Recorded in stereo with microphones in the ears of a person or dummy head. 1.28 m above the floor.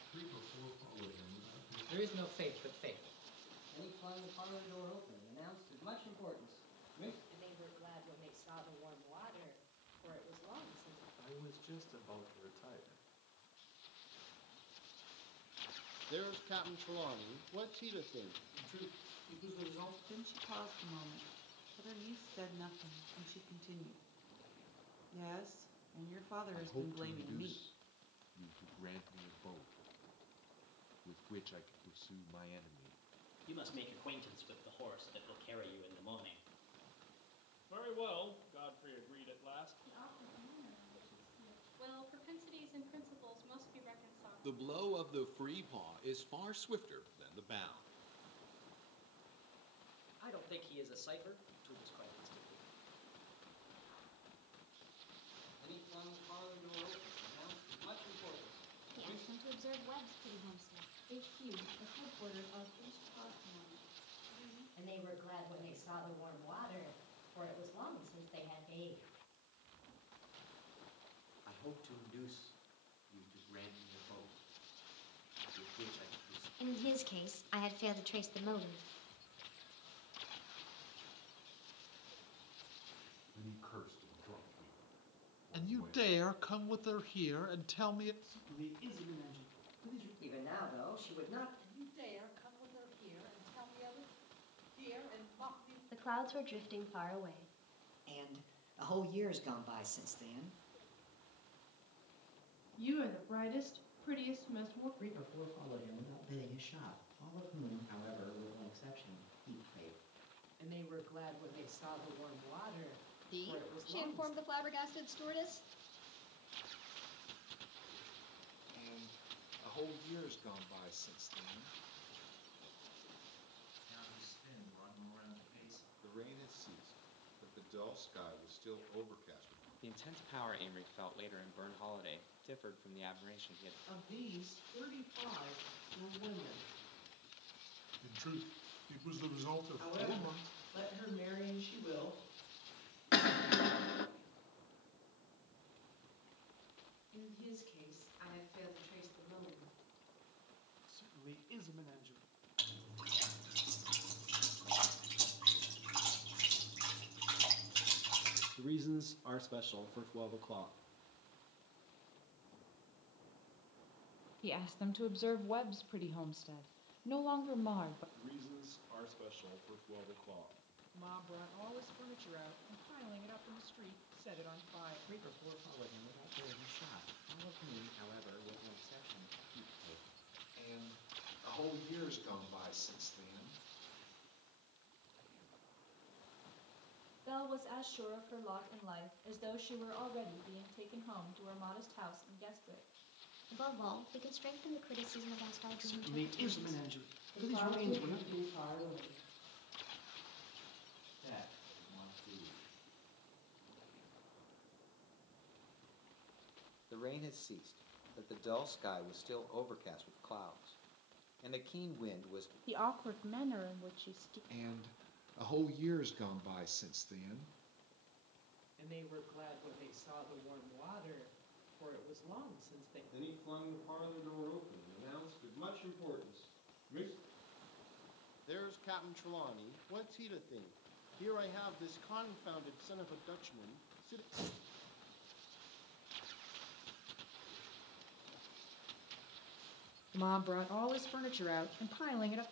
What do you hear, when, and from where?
0.1 s a man speaking: 75° left (ahead or behind), 3.5 m
1.9 s a man speaking: 45° right (ahead or behind), 1.2 m
3.7 s a man speaking: 40° left (ahead or behind), 4.5 m
7.3 s a woman speaking: 35° right (ahead or behind), 2.5 m
11.2 s a man speaking: 15° left (ahead or behind), 1.2 m
16.1 s a man speaking: 35° right (ahead or behind), 0.5 m
18.5 s a man speaking: 50° left (ahead or behind), 2 m
20.1 s a woman speaking: 10° right (ahead or behind), 1.1 m
26.5 s a man speaking: 25° left (ahead or behind), 0.6 m
33.5 s a man speaking: 40° left (ahead or behind), 1.4 m
37.7 s a man speaking: 40° left (ahead or behind), 1.4 m
39.8 s a woman speaking: 60° left (ahead or behind), 5.5 m
41.8 s a woman speaking: 45° right (ahead or behind), 2.5 m
44.4 s a man speaking: 25° right (ahead or behind), 0.5 m
50.2 s a man speaking: 75° left (ahead or behind), 1.8 m
55.6 s a man speaking: 25° left (ahead or behind), 4 m
59.0 s a woman speaking: 75° right (ahead or behind), 0.9 m
61.1 s a woman speaking: 15° right (ahead or behind), 3 m
62.8 s a woman speaking: 55° left (ahead or behind), 4 m
64.8 s a woman speaking: 45° left (ahead or behind), 7 m
71.5 s a man speaking: 70° left (ahead or behind), 2.5 m
76.6 s a woman speaking: 75° left (ahead or behind), 1.1 m
83.3 s a man speaking: 20° left (ahead or behind), 3 m
85.5 s a man speaking: 80° left, 0.5 m
88.2 s a man speaking: 55° left (ahead or behind), 7 m
90.2 s a man speaking: 60° left (ahead or behind), 6 m
91.6 s a man speaking: 40° right (ahead or behind), 3.5 m
95.9 s a woman speaking: centre (ahead or behind), 1.6 m
98.1 s a man speaking: 35° right (ahead or behind), 1.3 m
102.8 s a woman speaking: 55° left (ahead or behind), 2 m
105.0 s a man speaking: 55° left (ahead or behind), 4 m
110.6 s a woman speaking: 70° right (ahead or behind), 2.5 m
113.3 s a woman speaking: 20° left (ahead or behind), 0.8 m
118.8 s a man speaking: 45° left (ahead or behind), 1.1 m
123.9 s a man speaking: 85° left, 6.5 m
126.0 s a man speaking: 60° right (ahead or behind), 1.0 m
129.8 s a man speaking: 30° left (ahead or behind), 0.6 m
133.9 s a woman speaking: 55° left (ahead or behind), 4 m
138.0 s a man speaking: 85° right, 1.1 m
139.8 s a woman speaking: 80° left, 4 m
143.1 s a cough: 50° left (ahead or behind), 0.8 m
147.1 s a woman speaking: 70° left (ahead or behind), 7 m
150.9 s a man speaking: 20° right (ahead or behind), 0.9 m
152.6 s a splash: 25° right (ahead or behind), 1.6 m
158.6 s a man speaking: 15° right (ahead or behind), 0.5 m
164.4 s a woman speaking: 20° left (ahead or behind), 0.7 m
168.2 s a man speaking: 40° right (ahead or behind), 1.2 m
170.9 s a woman speaking: 30° right (ahead or behind), 1.0 m
175.1 s a man speaking: 60° right (ahead or behind), 0.8 m
180.6 s a man speaking: 80° left, 3 m
187.3 s a woman speaking: 20° right (ahead or behind), 1.6 m
193.5 s a woman speaking: 60° left (ahead or behind), 1.0 m
195.8 s a man speaking: 60° left (ahead or behind), 1.5 m
197.3 s a woman speaking: 40° left (ahead or behind), 5.5 m
201.2 s a man speaking: 85° left, 6 m
206.9 s a man speaking: 25° left (ahead or behind), 0.7 m
212.7 s a woman speaking: 20° right (ahead or behind), 0.6 m
214.5 s a man speaking: 50° right (ahead or behind), 0.5 m
218.8 s a woman speaking: 35° right (ahead or behind), 1.5 m
223.1 s a man speaking: 55° left (ahead or behind), 6 m
228.5 s a man speaking: 60° left (ahead or behind), 0.7 m
234.3 s tearing paper: 15° right (ahead or behind), 1.3 m
240.1 s a woman speaking: 20° left (ahead or behind), 0.8 m